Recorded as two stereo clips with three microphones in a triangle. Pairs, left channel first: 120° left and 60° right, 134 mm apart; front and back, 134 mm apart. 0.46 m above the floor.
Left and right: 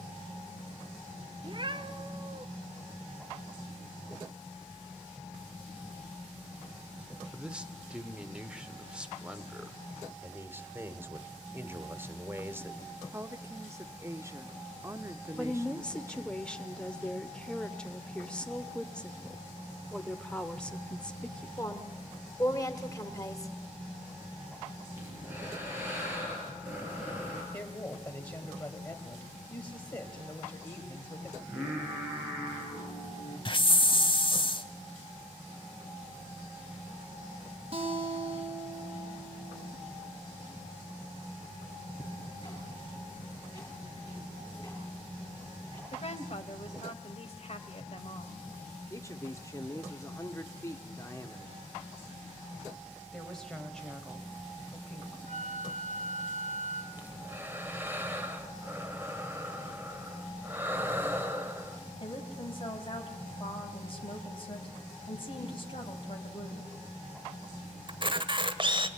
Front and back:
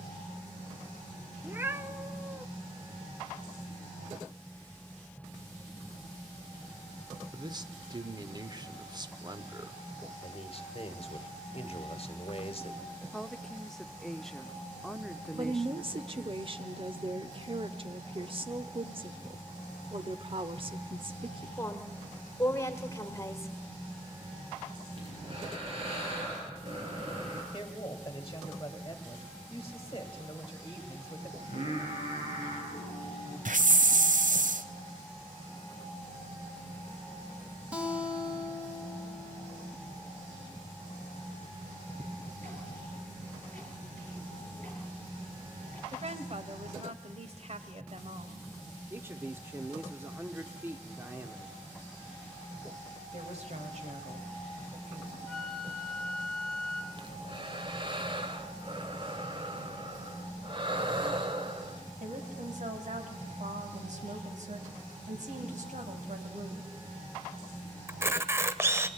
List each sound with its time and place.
1.4 s a cat meowing: 105° right, 0.9 m
7.3 s a man speaking: 140° right, 1.1 m
10.2 s a man speaking: 10° left, 1.4 m
13.1 s a woman speaking: 85° right, 0.7 m
15.3 s a woman speaking: 160° right, 1.2 m
21.6 s a woman speaking: 65° left, 2.0 m
24.9 s breathing: 135° right, 6.5 m
27.5 s a woman speaking: 60° left, 2 m
31.4 s singing: 140° right, 8 m
33.5 s a hiss: 170° left, 0.7 m
37.7 s a guitar: 100° right, 2.5 m
42.0 s ticking: 170° left, 4.5 m
45.9 s a woman speaking: 150° left, 1.8 m
48.9 s a man speaking: 140° left, 1.1 m
53.1 s a woman speaking: 155° right, 3 m
55.3 s a flute: 85° right, 5 m
56.9 s breathing: 130° right, 1.6 m
62.0 s a woman speaking: 165° left, 3 m
67.9 s a camera shutter: 110° right, 0.9 m